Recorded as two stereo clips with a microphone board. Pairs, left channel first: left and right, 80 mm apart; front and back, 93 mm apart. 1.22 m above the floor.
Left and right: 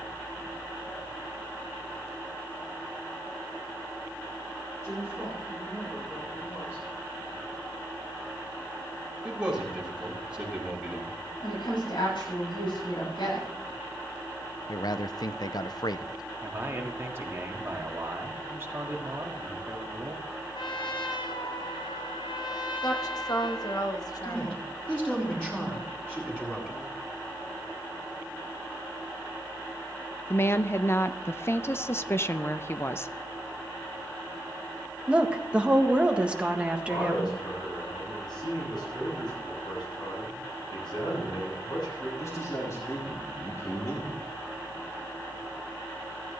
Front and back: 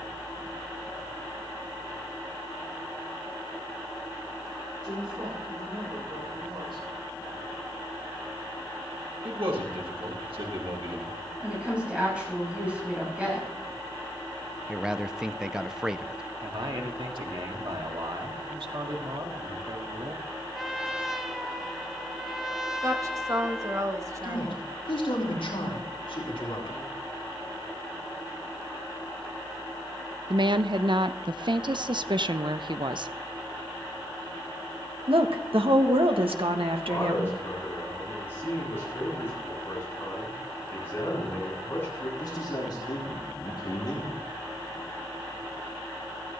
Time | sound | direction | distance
4.8 | a woman speaking | 145° left | 9 m
9.2 | a man speaking | 165° right | 5 m
11.4 | a woman speaking | 105° left | 7 m
14.7 | a man speaking | 100° left | 0.6 m
16.4 | a man speaking | 150° right | 2 m
20.6 | a trumpet | 95° left | 1.0 m
22.8 | a woman speaking | 125° left | 1.3 m
24.2 | a man speaking | 10° left | 4 m
30.3 | a woman speaking | 145° left | 0.5 m
35.1 | a woman speaking | 165° right | 1.3 m
36.9 | a man speaking | 65° left | 7.5 m
42.2 | a man speaking | 40° left | 3 m